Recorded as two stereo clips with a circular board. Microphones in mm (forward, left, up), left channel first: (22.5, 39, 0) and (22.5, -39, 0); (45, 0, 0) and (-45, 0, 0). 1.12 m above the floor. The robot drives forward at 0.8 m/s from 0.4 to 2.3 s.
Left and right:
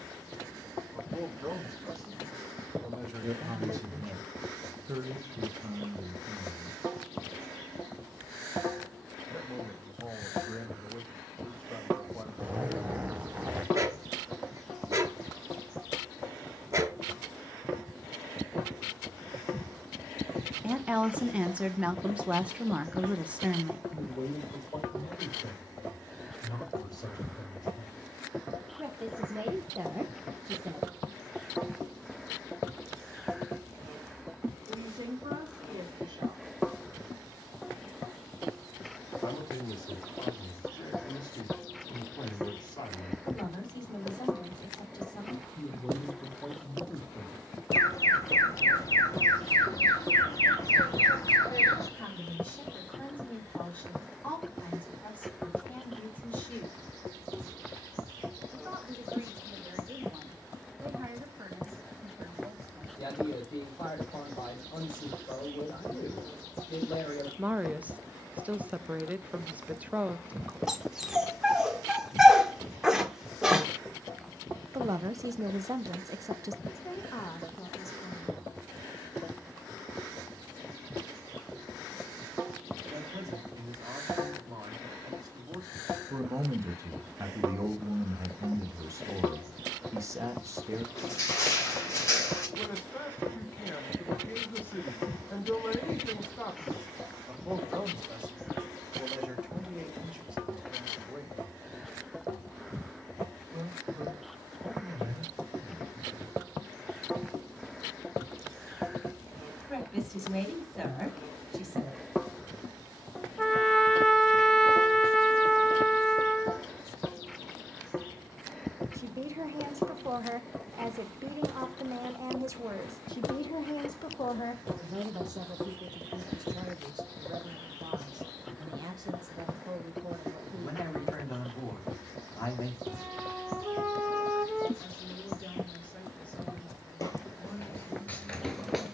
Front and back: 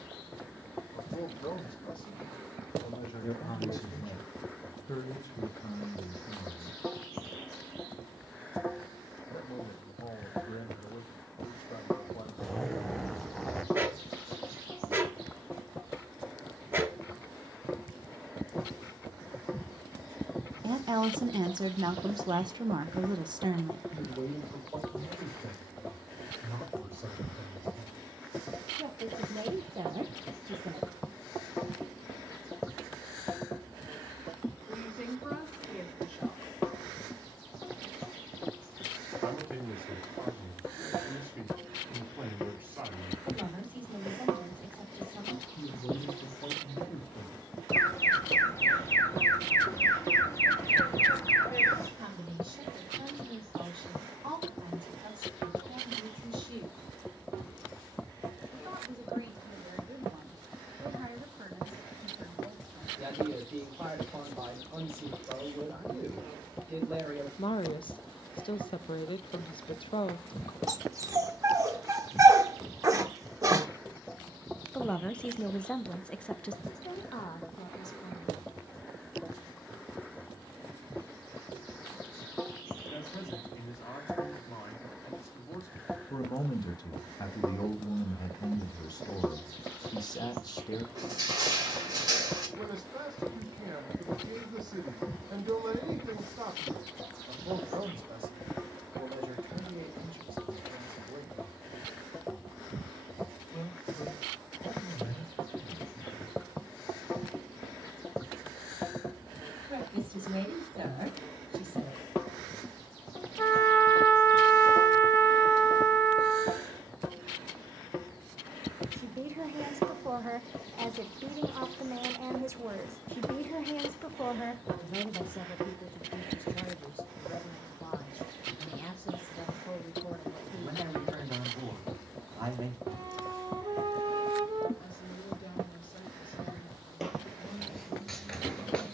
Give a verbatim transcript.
Aunt Allison answered Malcolm's last remark a little sternly. Breakfast is ready, sir, she said. What do you sing for us? Here's the shop. Simultaneously, Cosmo shared in the speech and playing with Simon. Promise he's no resemblance except his son. He is waiting for quite another thing. Their rich combination with tons new polishing, all kinds of housekeeping, hand boots and shoes. The thought was agreed to be a very good one. They hired a furnace, confirmed Goldsmith. The idea of being fired upon by an unseen foe would, I knew, give Larry a... Marius, still separated from his betrothed. The lover sees no resemblance except his... It's very odd, thought Miss Cornelia. There present in his aunt Anne's mind an ex-divorcee. For a moment or two, after the old woman had ended her story, he sat staring. Run as fast as you can to the gate of the city, and don't let anything stop you. A full-grown specimen will measure twenty-eight inches at his massive weight. Well, but how do I manage to do this, Mother? Breakfast is waiting, sir, she said. She beat her hands before her, as if beating off the man and his words. She beat her hands before her. Invited by several people to prove his charges, the Reverend advised, in the absence of any full report of what he... When I returned on board, I may... As the little gentleman sat beside her,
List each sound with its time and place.
0.9 s a man speaking: straight ahead, 2 m; by 4.2 s 5° right, 1.1 m
3.2 s a man speaking: 45° right, 1.0 m
9.3 s a man speaking: 15° left, 1.4 m
12.4 s a zipper: 85° right, 0.6 m
13.7 s a dog barking: 120° right, 0.8 m
20.6 s a woman speaking: 160° right, 0.7 m
23.9 s a man speaking: 120° left, 4 m
28.8 s a woman speaking: 155° right, 0.8 m
34.7 s a woman speaking: 95° right, 2 m
39.2 s a man speaking: 115° left, 2.5 m
43.2 s a woman speaking: 110° left, 3 m
45.6 s a man speaking: 15° left, 1.6 m
47.7 s an alarm: 55° left, 0.9 m
52.0 s a woman speaking: 155° left, 3 m
58.5 s a woman speaking: 140° right, 2.0 m
63.0 s a man speaking: 115° left, 3.5 m
67.4 s a woman speaking: 20° right, 0.6 m
70.7 s a dog barking: 170° right, 0.8 m
74.7 s a woman speaking: 75° right, 0.5 m
76.7 s a woman speaking: 45° left, 1.2 m
82.9 s a man speaking: 55° right, 1.5 m
86.1 s a man speaking: 40° right, 1.0 m
91.0 s crushing: 140° left, 3 m
92.6 s a man speaking: 150° left, 1.3 m
97.3 s a man speaking: 165° right, 2 m
103.5 s a man speaking: 55° right, 1.8 m
109.7 s a woman speaking: 175° left, 3 m
113.4 s a trumpet: 10° left, 0.7 m
118.9 s a woman speaking: 130° right, 0.8 m
123.1 s a woman speaking: 70° left, 0.7 m
124.8 s a woman speaking: 70° right, 0.8 m
130.5 s a man speaking: 135° left, 2 m
132.9 s a flute: 160° right, 1.5 m
134.8 s a woman speaking: 20° left, 1.8 m
137.0 s footsteps: 95° left, 1.5 m; by 139.0 s 30° right, 1.1 m